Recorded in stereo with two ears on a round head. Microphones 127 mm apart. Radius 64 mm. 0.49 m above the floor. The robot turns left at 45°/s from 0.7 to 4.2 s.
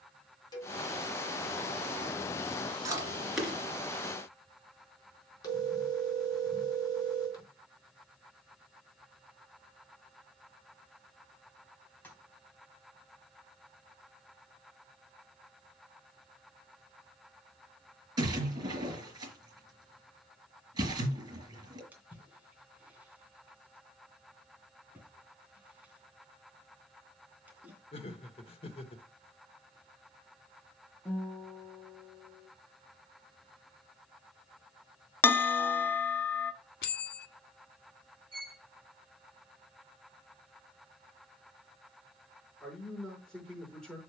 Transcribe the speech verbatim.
Are you not thinking of Richard?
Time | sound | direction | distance
0.5 | a cowbell | 25° left (ahead or behind) | 1.4 m
2.9 | chewing | 25° right (ahead or behind) | 2.5 m
5.4 | a phone ringing | 30° left (ahead or behind) | 4 m
12.0 | tapping | 10° left (ahead or behind) | 4 m
18.2 | a splash | 30° right (ahead or behind) | 3.5 m
21.9 | a splash | 15° right (ahead or behind) | 2.5 m
27.9 | laughter | 40° left (ahead or behind) | 1.3 m
31.1 | a guitar | 20° left (ahead or behind) | 3.5 m
35.2 | a bell | 15° left (ahead or behind) | 0.6 m
36.8 | a bell | 70° left (ahead or behind) | 1.2 m
38.3 | a violin | 45° right (ahead or behind) | 2.5 m
42.6 | a man speaking | 5° left (ahead or behind) | 6 m